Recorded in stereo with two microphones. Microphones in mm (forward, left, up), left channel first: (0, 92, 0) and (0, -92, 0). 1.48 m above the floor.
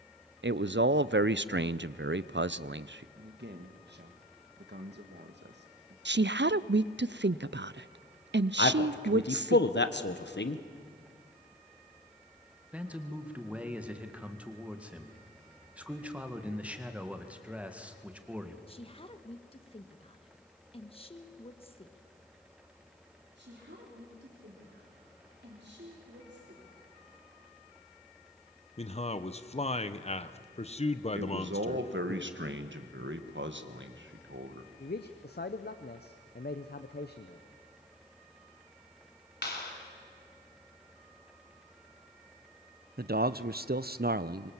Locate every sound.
0.4 s a man speaking: 75° right (ahead or behind), 0.6 m
3.1 s a man speaking: 65° right (ahead or behind), 1.5 m
6.0 s a woman speaking: 70° right (ahead or behind), 0.5 m
8.6 s a man speaking: 65° left (ahead or behind), 1.3 m
12.7 s a man speaking: 5° right (ahead or behind), 1.9 m
18.7 s a woman speaking: 30° left (ahead or behind), 1.6 m
23.4 s a woman speaking: 70° right (ahead or behind), 3.5 m
28.8 s a man speaking: 35° left (ahead or behind), 0.9 m
31.1 s a man speaking: 75° right (ahead or behind), 1.6 m
34.8 s a man speaking: 60° left (ahead or behind), 0.9 m
39.4 s a clap: 60° left (ahead or behind), 4 m
43.0 s a man speaking: 55° right (ahead or behind), 0.5 m